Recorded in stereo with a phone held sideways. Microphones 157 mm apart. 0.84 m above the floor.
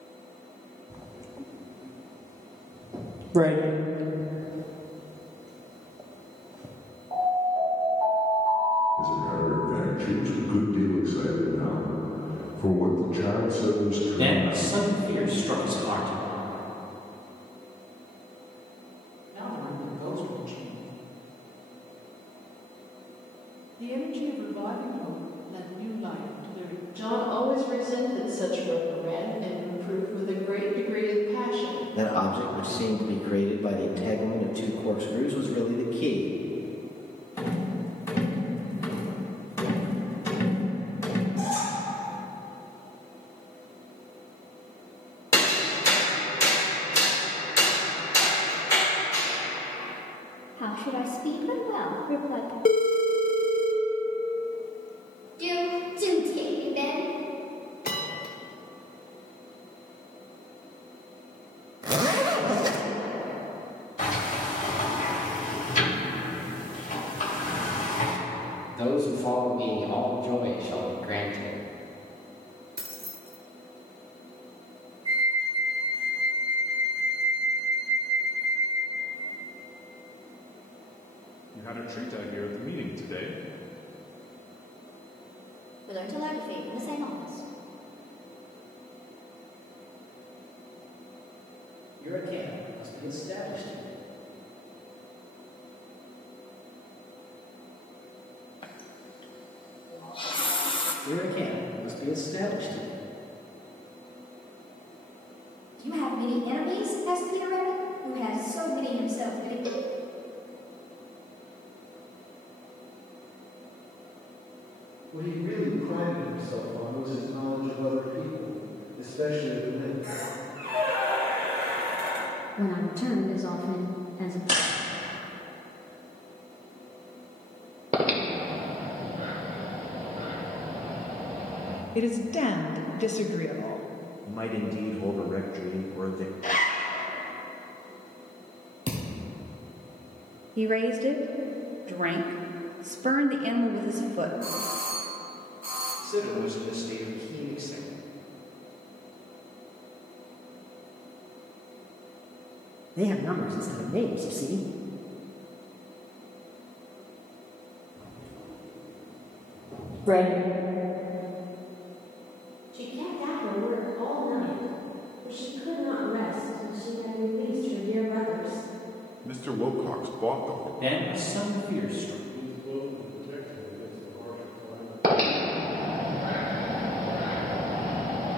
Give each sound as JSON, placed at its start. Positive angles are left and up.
{"t": 0.9, "sound": "writing", "side_deg": -20, "distance_m": 0.6}
{"t": 7.1, "sound": "an alarm", "side_deg": -45, "distance_m": 2.5}
{"t": 9.0, "sound": "a man speaking", "side_deg": 40, "distance_m": 1.8}
{"t": 14.2, "sound": "a man speaking", "side_deg": -30, "distance_m": 1.8}
{"t": 19.3, "sound": "a woman speaking", "side_deg": -60, "distance_m": 3.0}
{"t": 23.8, "sound": "a woman speaking", "side_deg": -40, "distance_m": 1.5}
{"t": 26.9, "sound": "a woman speaking", "side_deg": -10, "distance_m": 1.3}
{"t": 32.0, "sound": "a man speaking", "side_deg": 50, "distance_m": 0.7}
{"t": 37.4, "sound": "a rattle", "side_deg": 20, "distance_m": 1.6}
{"t": 41.4, "sound": "a squeak", "side_deg": -50, "distance_m": 2.5}
{"t": 45.3, "sound": "hammering", "side_deg": 20, "distance_m": 2.0}
{"t": 50.6, "sound": "a woman speaking", "side_deg": 55, "distance_m": 0.8}
{"t": 52.6, "sound": "a phone ringing", "side_deg": 60, "distance_m": 0.6}
{"t": 55.4, "sound": "a woman speaking", "side_deg": -60, "distance_m": 2.5}
{"t": 57.8, "sound": "a bell", "side_deg": 75, "distance_m": 1.0}
{"t": 61.8, "sound": "a zipper", "side_deg": -25, "distance_m": 0.6}
{"t": 64.0, "sound": "a sliding door", "side_deg": 50, "distance_m": 1.1}
{"t": 68.8, "sound": "a man speaking", "side_deg": 25, "distance_m": 2.0}
{"t": 72.8, "sound": "keys jangling", "side_deg": -80, "distance_m": 0.7}
{"t": 75.0, "sound": "a flute", "side_deg": -40, "distance_m": 2.5}
{"t": 81.5, "sound": "a man speaking", "side_deg": 20, "distance_m": 0.8}
{"t": 85.9, "sound": "a woman speaking", "side_deg": -35, "distance_m": 1.7}
{"t": 92.0, "sound": "a man speaking", "side_deg": -60, "distance_m": 2.0}
{"t": 98.6, "sound": "a running tap", "side_deg": 35, "distance_m": 0.6}
{"t": 101.0, "sound": "a man speaking", "side_deg": 45, "distance_m": 1.7}
{"t": 105.8, "sound": "a woman speaking", "side_deg": -25, "distance_m": 2.0}
{"t": 109.7, "sound": "a cowbell", "side_deg": -25, "distance_m": 1.3}
{"t": 115.1, "sound": "a man speaking", "side_deg": -65, "distance_m": 2.0}
{"t": 120.0, "sound": "a squeak", "side_deg": -85, "distance_m": 2.0}
{"t": 122.6, "sound": "a woman speaking", "side_deg": 15, "distance_m": 0.8}
{"t": 124.5, "sound": "a camera shutter", "side_deg": -50, "distance_m": 2.0}
{"t": 127.9, "sound": "breathing", "side_deg": -50, "distance_m": 1.0}
{"t": 131.9, "sound": "a woman speaking", "side_deg": 50, "distance_m": 0.6}
{"t": 134.3, "sound": "a man speaking", "side_deg": 20, "distance_m": 0.5}
{"t": 136.4, "sound": "a zipper", "side_deg": 55, "distance_m": 0.6}
{"t": 138.9, "sound": "a thud", "side_deg": -55, "distance_m": 1.5}
{"t": 140.6, "sound": "a woman speaking", "side_deg": -50, "distance_m": 0.6}
{"t": 144.4, "sound": "a doorbell", "side_deg": -60, "distance_m": 1.8}
{"t": 146.0, "sound": "a man speaking", "side_deg": -70, "distance_m": 2.0}
{"t": 153.0, "sound": "a man speaking", "side_deg": -10, "distance_m": 0.5}
{"t": 158.0, "sound": "writing", "side_deg": -25, "distance_m": 2.5}
{"t": 162.7, "sound": "a woman speaking", "side_deg": -55, "distance_m": 2.5}
{"t": 169.2, "sound": "a man speaking", "side_deg": -10, "distance_m": 0.7}
{"t": 170.8, "sound": "a man speaking", "side_deg": -70, "distance_m": 1.5}
{"t": 172.2, "sound": "a man speaking", "side_deg": -50, "distance_m": 2.5}
{"t": 175.0, "sound": "breathing", "side_deg": -75, "distance_m": 2.5}